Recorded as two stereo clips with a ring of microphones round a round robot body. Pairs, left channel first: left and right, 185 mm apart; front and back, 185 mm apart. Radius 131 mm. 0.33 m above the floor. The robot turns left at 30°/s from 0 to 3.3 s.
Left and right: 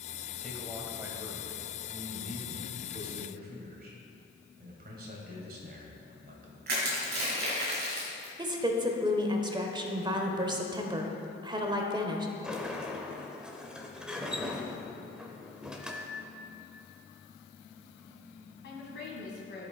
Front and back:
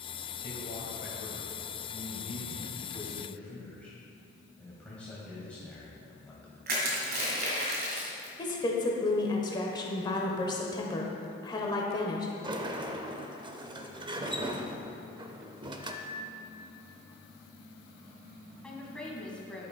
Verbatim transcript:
Take a walk by her, leaning deeply twisted your fingers, and the prince undid the snare and let them go. His fits of gloomy abstraction and violent bursts of temper had alike vanished.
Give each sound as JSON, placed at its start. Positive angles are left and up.
{"t": 0.4, "sound": "a man speaking", "azimuth_deg": 5, "distance_m": 2.0}
{"t": 6.7, "sound": "crushing", "azimuth_deg": -135, "distance_m": 1.5}
{"t": 8.4, "sound": "a woman speaking", "azimuth_deg": -50, "distance_m": 1.0}
{"t": 12.4, "sound": "a sliding door", "azimuth_deg": -170, "distance_m": 0.6}
{"t": 18.6, "sound": "a woman speaking", "azimuth_deg": 85, "distance_m": 2.5}